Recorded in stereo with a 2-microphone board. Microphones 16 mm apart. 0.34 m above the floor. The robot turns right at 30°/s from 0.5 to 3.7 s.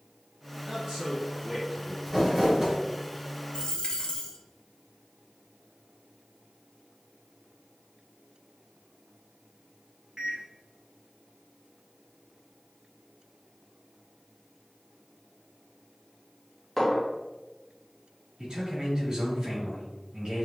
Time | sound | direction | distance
0.7 | a man speaking | 110° right | 1.2 m
2.1 | crumpling | 5° right (ahead or behind) | 1.7 m
3.5 | a dropped coin | 65° left (ahead or behind) | 0.7 m
10.2 | a microwave | 45° right (ahead or behind) | 1.1 m
16.8 | a clink | 15° left (ahead or behind) | 1.0 m
18.4 | a man speaking | 50° right (ahead or behind) | 1.8 m